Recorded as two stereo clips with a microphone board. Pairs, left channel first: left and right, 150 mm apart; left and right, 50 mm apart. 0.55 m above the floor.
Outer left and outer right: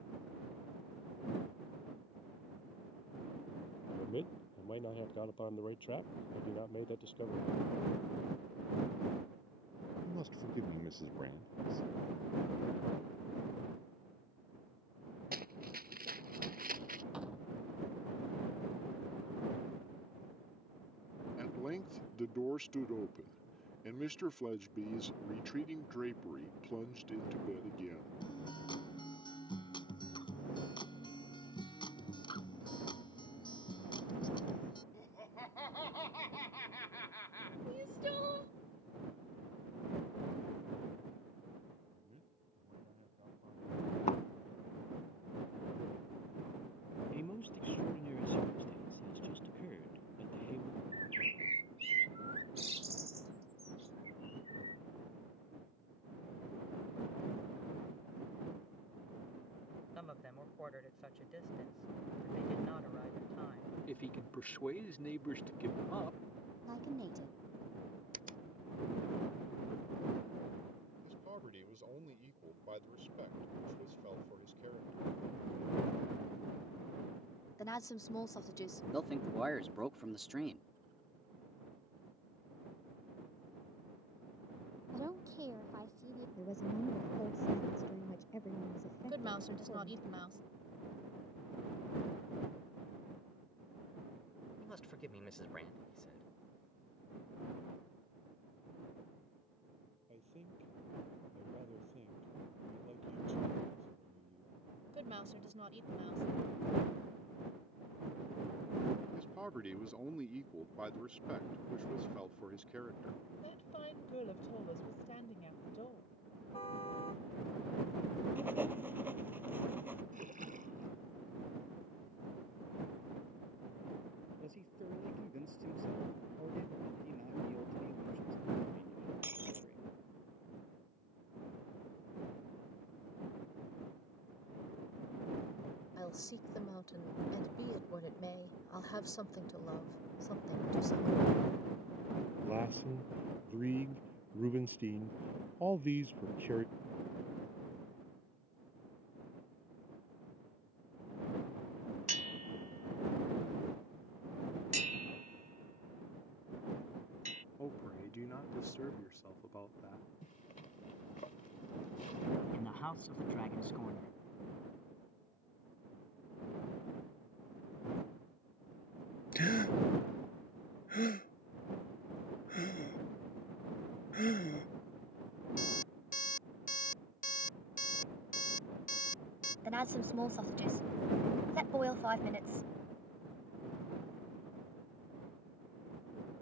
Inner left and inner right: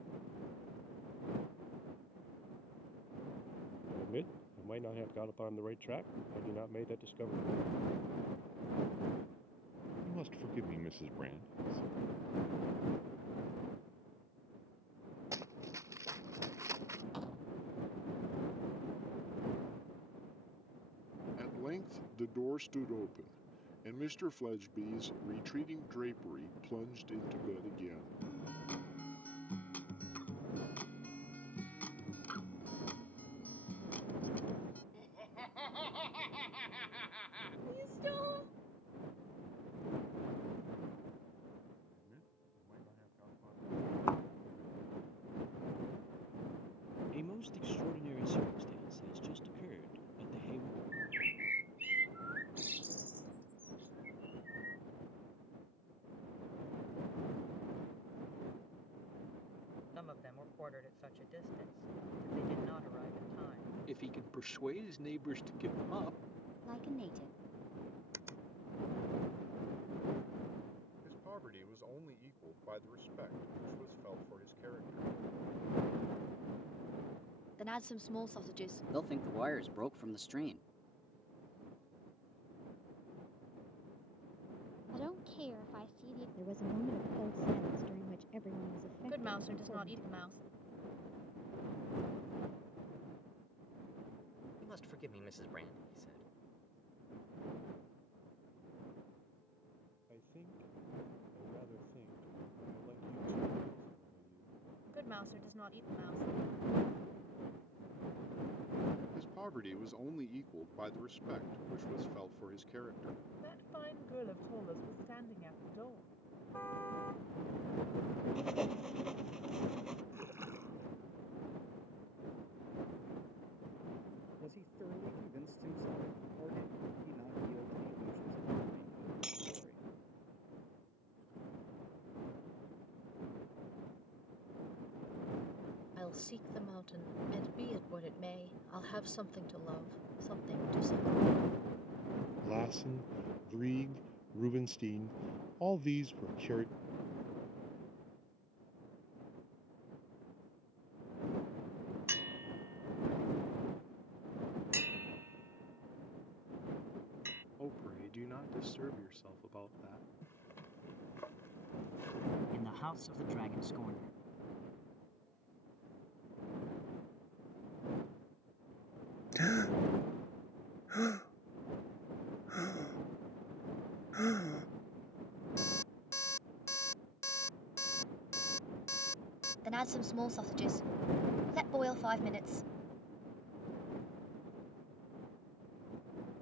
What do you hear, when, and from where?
3.9 s a man speaking: 35° left (ahead or behind)
10.1 s a man speaking: 25° right (ahead or behind)
15.3 s running footsteps: 80° right; by 17.0 s 70° right (ahead or behind)
17.1 s a door slam: 5° right (ahead or behind)
21.4 s a man speaking: 5° left (ahead or behind)
28.2 s a guitar: 30° left (ahead or behind)
34.9 s laughter: 20° left (ahead or behind)
37.7 s crying: 60° right (ahead or behind)
41.9 s a man speaking: 45° right (ahead or behind)
44.1 s a thud: 55° left (ahead or behind)
47.1 s a man speaking: 10° left (ahead or behind)
50.9 s a bird: 40° right (ahead or behind)
60.0 s a man speaking: 5° right (ahead or behind)
63.9 s a man speaking: 10° left (ahead or behind)
66.6 s a woman speaking: 25° right (ahead or behind)
68.1 s a finger snap: 65° right (ahead or behind)
71.0 s a man speaking: 55° right (ahead or behind)
77.6 s a woman speaking: 20° left (ahead or behind)
78.9 s a man speaking: centre (ahead or behind)
84.9 s a woman speaking: 20° right (ahead or behind)
86.4 s a woman speaking: 20° left (ahead or behind)
89.0 s a woman speaking: 30° right (ahead or behind)
94.6 s a man speaking: 5° left (ahead or behind)
100.1 s a man speaking: 45° right (ahead or behind)
104.9 s a woman speaking: 45° right (ahead or behind)
109.2 s a man speaking: 5° right (ahead or behind)
113.4 s a woman speaking: 50° left (ahead or behind)
116.5 s a car horn: 40° left (ahead or behind)
118.3 s writing: 15° right (ahead or behind)
120.1 s a splash: 60° right (ahead or behind)
124.4 s a man speaking: 60° right (ahead or behind)
129.2 s breaking glass: 15° right (ahead or behind)
136.0 s a woman speaking: 25° left (ahead or behind)
142.4 s a man speaking: 15° right (ahead or behind)
152.1 s a bell: 55° right (ahead or behind)
157.6 s a man speaking: 20° left (ahead or behind)
160.2 s a zipper: 55° left (ahead or behind)
162.5 s a man speaking: 10° left (ahead or behind)
169.3 s a gasp: 75° left (ahead or behind)
175.6 s an alarm clock: 65° left (ahead or behind)
179.7 s a woman speaking: 15° right (ahead or behind)